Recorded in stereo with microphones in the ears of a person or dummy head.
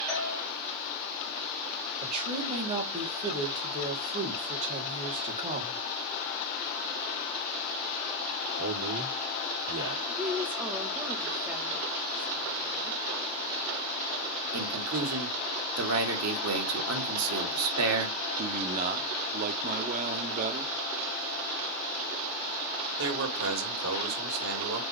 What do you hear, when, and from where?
0.1 s a doorbell: 5° left (ahead or behind), 3.5 m
2.0 s a woman speaking: 40° right (ahead or behind), 3.5 m
8.6 s a man speaking: 80° right, 3.5 m
10.1 s a woman speaking: 5° right (ahead or behind), 1.6 m
14.5 s a man speaking: 85° right, 2.5 m
18.4 s a man speaking: 45° right (ahead or behind), 1.1 m
23.0 s a man speaking: 85° right, 3.5 m